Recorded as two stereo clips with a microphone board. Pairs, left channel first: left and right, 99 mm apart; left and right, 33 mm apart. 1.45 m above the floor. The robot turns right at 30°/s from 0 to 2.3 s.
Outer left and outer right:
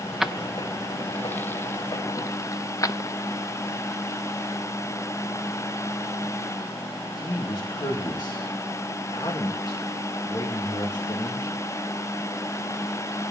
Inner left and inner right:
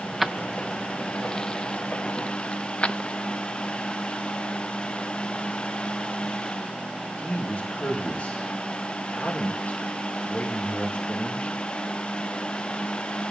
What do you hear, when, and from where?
0.2 s keys jangling: 5° right (ahead or behind), 0.7 m; by 3.2 s 35° left (ahead or behind), 0.7 m
7.2 s a man speaking: 50° left (ahead or behind), 2.5 m